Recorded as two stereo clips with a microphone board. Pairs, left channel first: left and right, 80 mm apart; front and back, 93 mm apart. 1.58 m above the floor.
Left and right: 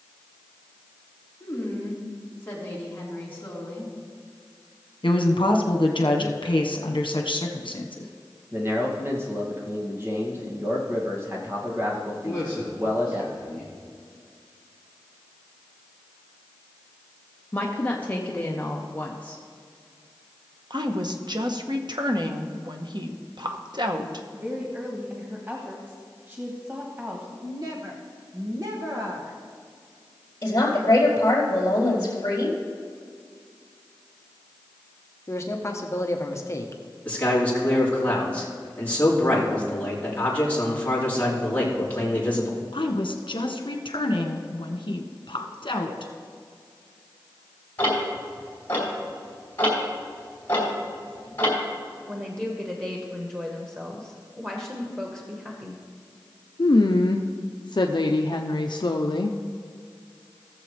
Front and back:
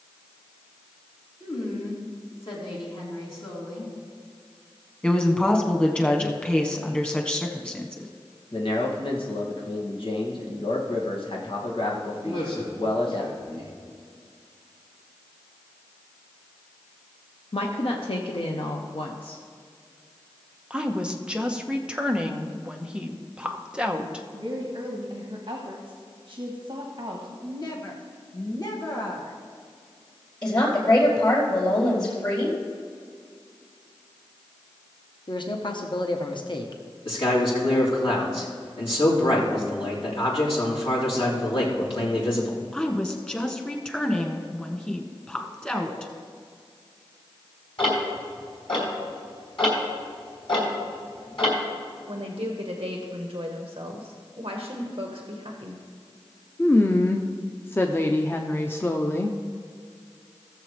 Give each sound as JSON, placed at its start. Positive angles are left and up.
{"t": 1.4, "sound": "a woman speaking", "azimuth_deg": 25, "distance_m": 3.0}
{"t": 5.0, "sound": "a woman speaking", "azimuth_deg": 80, "distance_m": 1.2}
{"t": 8.5, "sound": "a man speaking", "azimuth_deg": -30, "distance_m": 2.0}
{"t": 12.2, "sound": "a man speaking", "azimuth_deg": 0, "distance_m": 3.5}
{"t": 17.5, "sound": "a woman speaking", "azimuth_deg": 20, "distance_m": 0.9}
{"t": 20.7, "sound": "a woman speaking", "azimuth_deg": -100, "distance_m": 0.9}
{"t": 24.3, "sound": "a woman speaking", "azimuth_deg": -150, "distance_m": 1.4}
{"t": 27.4, "sound": "a woman speaking", "azimuth_deg": -50, "distance_m": 1.7}
{"t": 30.4, "sound": "a woman speaking", "azimuth_deg": 35, "distance_m": 3.5}
{"t": 35.3, "sound": "a man speaking", "azimuth_deg": 35, "distance_m": 1.0}
{"t": 37.0, "sound": "a man speaking", "azimuth_deg": 20, "distance_m": 3.0}
{"t": 42.7, "sound": "a woman speaking", "azimuth_deg": 75, "distance_m": 1.4}
{"t": 47.8, "sound": "ticking", "azimuth_deg": 25, "distance_m": 4.0}
{"t": 52.1, "sound": "a woman speaking", "azimuth_deg": -150, "distance_m": 1.1}
{"t": 56.6, "sound": "a woman speaking", "azimuth_deg": 65, "distance_m": 0.5}